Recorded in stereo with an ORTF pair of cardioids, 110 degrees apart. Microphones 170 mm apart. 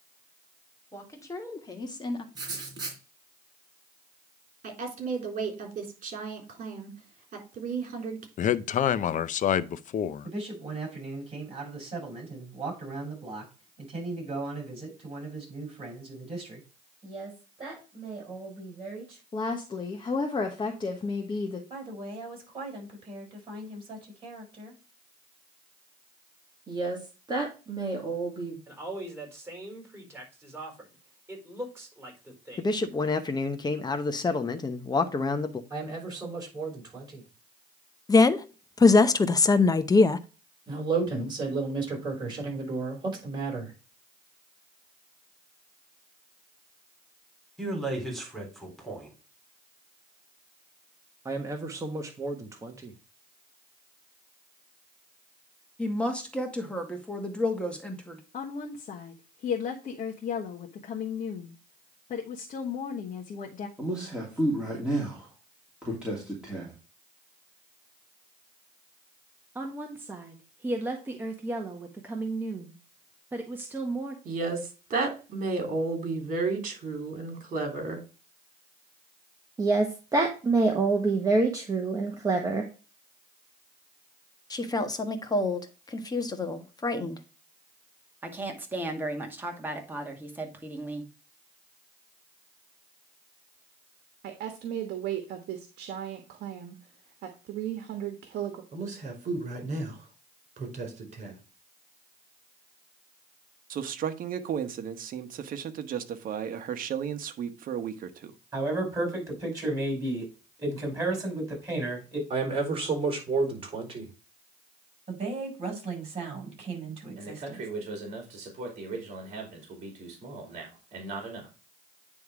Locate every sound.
0.9 s a woman speaking: 15° left, 2.5 m; by 2.2 s 30° left, 1.7 m
2.4 s writing: 25° right, 3 m
4.6 s a woman speaking: 50° right, 3.5 m
8.4 s a man speaking: 50° left, 0.6 m
10.2 s a man speaking: 35° right, 7 m
17.0 s a woman speaking: 35° right, 5 m
19.3 s a woman speaking: 30° left, 1.1 m
21.7 s a woman speaking: 30° right, 6 m
26.7 s a woman speaking: 25° right, 2.5 m
28.7 s a man speaking: 15° right, 4.5 m
32.6 s a man speaking: 25° left, 0.9 m
35.7 s a man speaking: 20° right, 6 m
38.1 s a woman speaking: 20° left, 0.8 m
40.7 s a man speaking: 25° right, 5 m
47.6 s a man speaking: straight ahead, 3.5 m
51.2 s a man speaking: 20° right, 1.3 m
55.8 s a woman speaking: 5° left, 2 m
58.3 s a woman speaking: 50° left, 1.3 m
63.8 s a man speaking: 5° right, 2.5 m
69.5 s a woman speaking: 10° right, 1.3 m
74.2 s a woman speaking: 50° right, 3 m
79.6 s a woman speaking: 20° right, 1.2 m
84.5 s a woman speaking: 25° left, 1.4 m
88.2 s a woman speaking: 10° right, 2 m
94.2 s a woman speaking: 70° right, 1.3 m
98.7 s a man speaking: 45° right, 4.5 m
103.7 s a man speaking: 55° right, 1.2 m
108.5 s a man speaking: 20° right, 5.5 m
112.3 s a man speaking: 30° right, 4 m
115.1 s a woman speaking: 40° right, 5.5 m
117.2 s a man speaking: 45° right, 2.5 m